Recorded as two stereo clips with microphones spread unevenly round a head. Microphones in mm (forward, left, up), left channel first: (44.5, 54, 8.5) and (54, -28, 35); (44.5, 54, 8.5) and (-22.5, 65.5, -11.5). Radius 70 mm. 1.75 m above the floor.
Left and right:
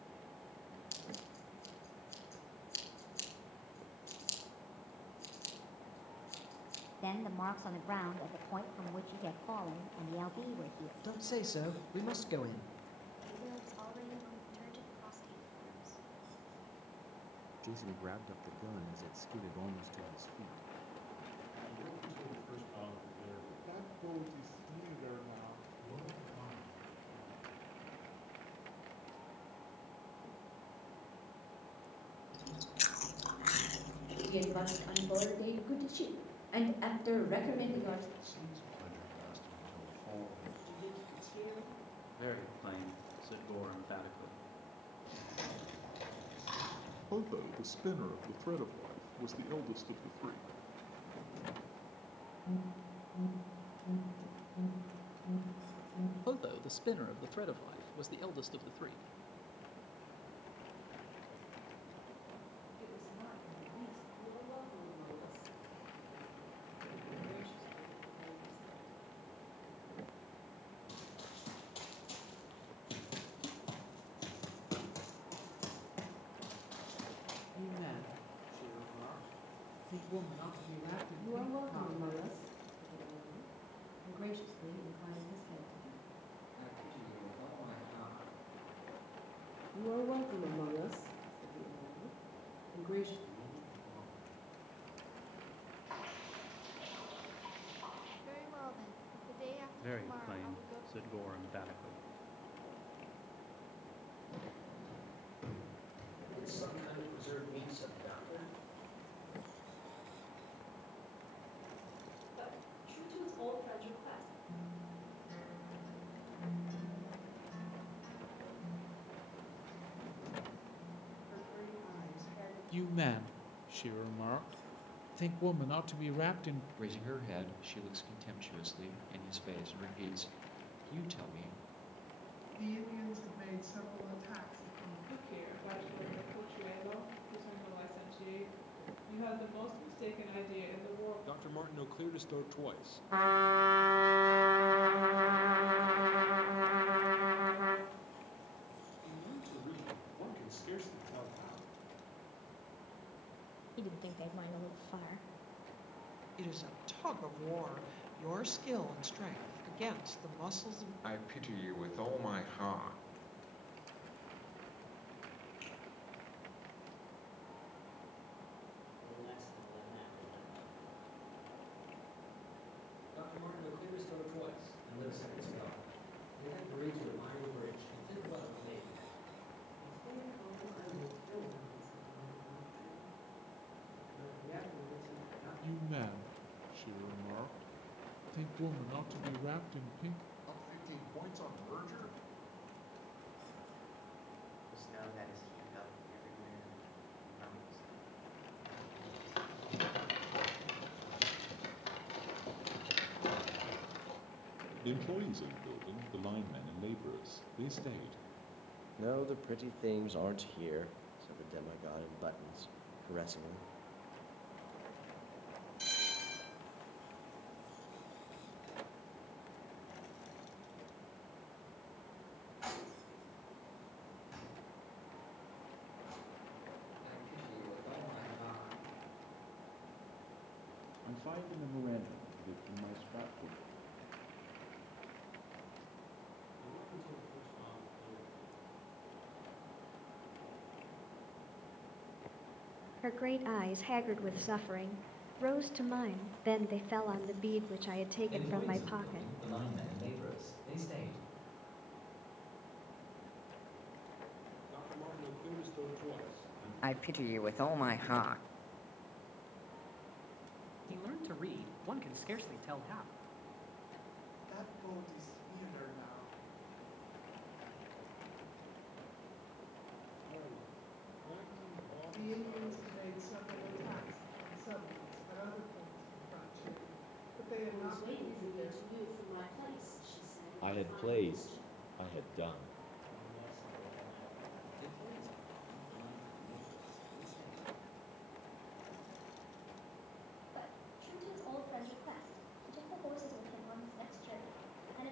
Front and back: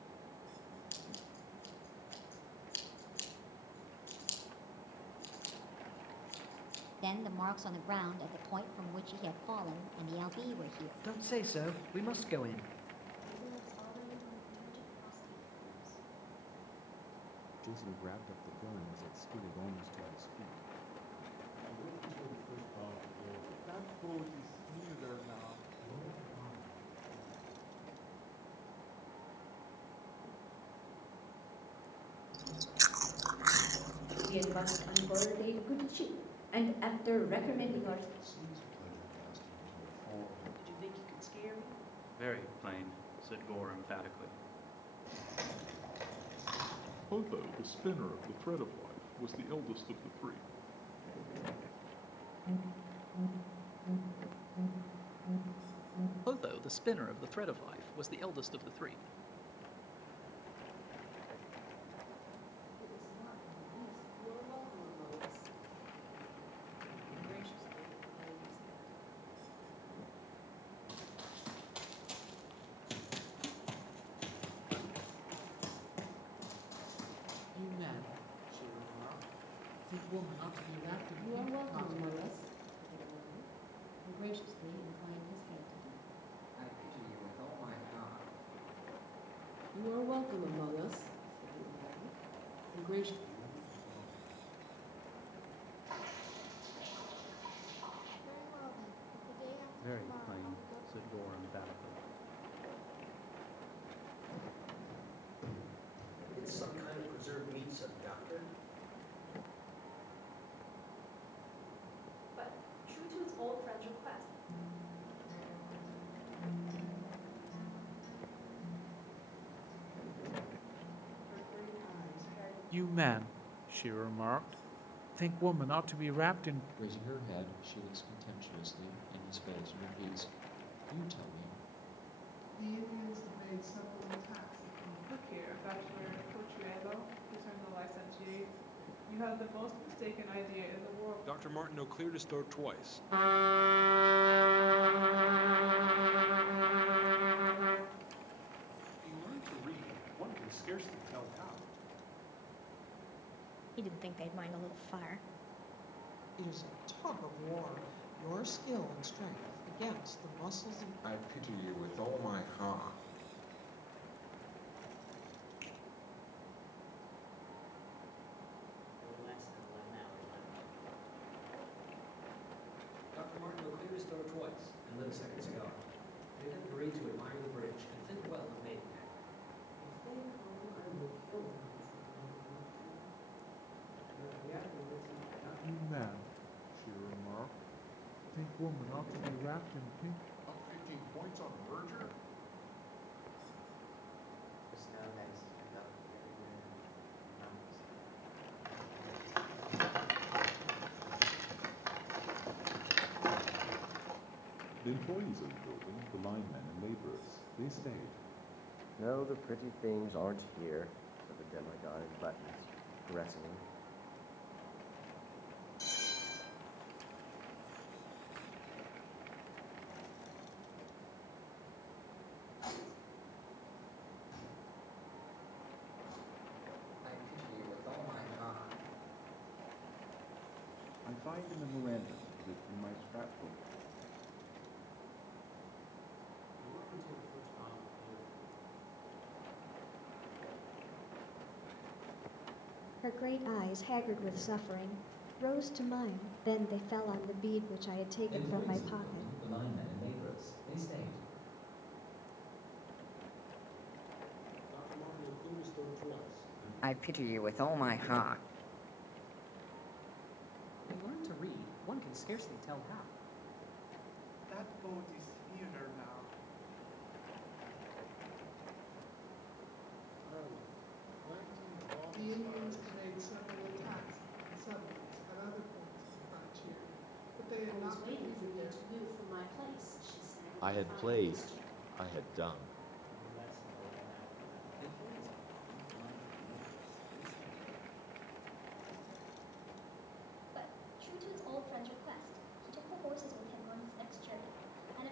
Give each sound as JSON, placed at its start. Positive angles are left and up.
{"t": 0.9, "sound": "scissors", "azimuth_deg": 35, "distance_m": 4.0}
{"t": 7.0, "sound": "a woman speaking", "azimuth_deg": 180, "distance_m": 0.9}
{"t": 11.0, "sound": "a man speaking", "azimuth_deg": 55, "distance_m": 1.4}
{"t": 13.2, "sound": "a woman speaking", "azimuth_deg": 0, "distance_m": 3.5}
{"t": 17.6, "sound": "a man speaking", "azimuth_deg": -40, "distance_m": 0.6}
{"t": 21.7, "sound": "a man speaking", "azimuth_deg": -5, "distance_m": 6.0}
{"t": 23.6, "sound": "a man speaking", "azimuth_deg": -110, "distance_m": 1.0}
{"t": 25.8, "sound": "a man speaking", "azimuth_deg": 30, "distance_m": 7.0}
{"t": 32.3, "sound": "chewing", "azimuth_deg": 125, "distance_m": 0.6}
{"t": 34.3, "sound": "a woman speaking", "azimuth_deg": 40, "distance_m": 4.5}
{"t": 38.2, "sound": "a man speaking", "azimuth_deg": -15, "distance_m": 3.5}
{"t": 40.6, "sound": "a woman speaking", "azimuth_deg": 70, "distance_m": 4.5}
{"t": 42.2, "sound": "a man speaking", "azimuth_deg": 60, "distance_m": 2.0}
{"t": 45.0, "sound": "chewing", "azimuth_deg": 115, "distance_m": 8.0}
{"t": 47.1, "sound": "a man speaking", "azimuth_deg": -100, "distance_m": 0.9}
{"t": 52.5, "sound": "an alarm", "azimuth_deg": 90, "distance_m": 2.5}
{"t": 56.3, "sound": "a man speaking", "azimuth_deg": 65, "distance_m": 0.8}
{"t": 62.8, "sound": "a woman speaking", "azimuth_deg": 15, "distance_m": 3.5}
{"t": 64.1, "sound": "a woman speaking", "azimuth_deg": 80, "distance_m": 5.5}
{"t": 70.9, "sound": "running footsteps", "azimuth_deg": 100, "distance_m": 4.5}
{"t": 77.5, "sound": "a man speaking", "azimuth_deg": 165, "distance_m": 2.5}
{"t": 81.2, "sound": "a woman speaking", "azimuth_deg": -150, "distance_m": 2.5}
{"t": 86.6, "sound": "a man speaking", "azimuth_deg": 120, "distance_m": 3.5}
{"t": 89.7, "sound": "a woman speaking", "azimuth_deg": 170, "distance_m": 2.5}
{"t": 93.2, "sound": "a man speaking", "azimuth_deg": -5, "distance_m": 2.5}
{"t": 95.9, "sound": "dripping", "azimuth_deg": -145, "distance_m": 1.6}
{"t": 98.3, "sound": "a woman speaking", "azimuth_deg": -10, "distance_m": 1.8}
{"t": 99.8, "sound": "a man speaking", "azimuth_deg": 10, "distance_m": 0.7}
{"t": 104.3, "sound": "footsteps", "azimuth_deg": 5, "distance_m": 3.0}
{"t": 106.4, "sound": "a man speaking", "azimuth_deg": 115, "distance_m": 7.5}
{"t": 112.4, "sound": "a woman speaking", "azimuth_deg": 110, "distance_m": 7.5}
{"t": 114.5, "sound": "a guitar", "azimuth_deg": 25, "distance_m": 9.0}
{"t": 121.3, "sound": "a woman speaking", "azimuth_deg": 35, "distance_m": 4.0}
{"t": 122.7, "sound": "a man speaking", "azimuth_deg": 105, "distance_m": 0.6}
{"t": 126.8, "sound": "a man speaking", "azimuth_deg": 0, "distance_m": 1.5}
{"t": 132.6, "sound": "a woman speaking", "azimuth_deg": -5, "distance_m": 9.0}
{"t": 135.1, "sound": "a woman speaking", "azimuth_deg": 120, "distance_m": 3.5}
{"t": 141.3, "sound": "a man speaking", "azimuth_deg": 75, "distance_m": 0.9}
{"t": 143.1, "sound": "a trumpet", "azimuth_deg": -145, "distance_m": 1.0}
{"t": 149.0, "sound": "a man speaking", "azimuth_deg": 100, "distance_m": 4.0}
{"t": 153.8, "sound": "a woman speaking", "azimuth_deg": 60, "distance_m": 1.4}
{"t": 156.4, "sound": "a woman speaking", "azimuth_deg": -5, "distance_m": 1.6}
{"t": 161.0, "sound": "a man speaking", "azimuth_deg": 15, "distance_m": 2.0}
{"t": 165.6, "sound": "a finger snap", "azimuth_deg": 120, "distance_m": 6.0}
{"t": 169.0, "sound": "a man speaking", "azimuth_deg": 110, "distance_m": 7.0}
{"t": 173.1, "sound": "a man speaking", "azimuth_deg": 70, "distance_m": 7.5}
{"t": 179.8, "sound": "a woman speaking", "azimuth_deg": 40, "distance_m": 5.5}
{"t": 185.6, "sound": "a man speaking", "azimuth_deg": -75, "distance_m": 0.5}
{"t": 190.5, "sound": "a man speaking", "azimuth_deg": 40, "distance_m": 3.0}
{"t": 194.7, "sound": "a man speaking", "azimuth_deg": 20, "distance_m": 5.0}
{"t": 198.7, "sound": "a rattle", "azimuth_deg": 120, "distance_m": 1.8}
{"t": 204.8, "sound": "a man speaking", "azimuth_deg": -70, "distance_m": 0.9}
{"t": 209.0, "sound": "a man speaking", "azimuth_deg": -80, "distance_m": 0.6}
{"t": 215.8, "sound": "a bell", "azimuth_deg": 15, "distance_m": 8.5}
{"t": 222.6, "sound": "cutlery clinking", "azimuth_deg": 5, "distance_m": 7.0}
{"t": 227.0, "sound": "a man speaking", "azimuth_deg": 130, "distance_m": 4.5}
{"t": 231.1, "sound": "a woman speaking", "azimuth_deg": -85, "distance_m": 0.9}
{"t": 236.6, "sound": "a man speaking", "azimuth_deg": 130, "distance_m": 5.5}
{"t": 243.0, "sound": "a woman speaking", "azimuth_deg": -15, "distance_m": 1.2}
{"t": 248.3, "sound": "a man speaking", "azimuth_deg": 15, "distance_m": 8.5}
{"t": 254.7, "sound": "a man speaking", "azimuth_deg": -10, "distance_m": 6.5}
{"t": 256.8, "sound": "a man speaking", "azimuth_deg": 25, "distance_m": 0.7}
{"t": 260.9, "sound": "a man speaking", "azimuth_deg": -25, "distance_m": 1.4}
{"t": 264.5, "sound": "a man speaking", "azimuth_deg": 60, "distance_m": 4.0}
{"t": 270.2, "sound": "a man speaking", "azimuth_deg": 150, "distance_m": 3.0}
{"t": 272.1, "sound": "a woman speaking", "azimuth_deg": 170, "distance_m": 3.5}
{"t": 277.7, "sound": "a woman speaking", "azimuth_deg": 150, "distance_m": 4.0}
{"t": 280.6, "sound": "a man speaking", "azimuth_deg": 150, "distance_m": 0.8}
{"t": 283.1, "sound": "a man speaking", "azimuth_deg": 120, "distance_m": 5.0}
{"t": 284.8, "sound": "a man speaking", "azimuth_deg": 40, "distance_m": 3.5}
{"t": 290.6, "sound": "a woman speaking", "azimuth_deg": 165, "distance_m": 4.0}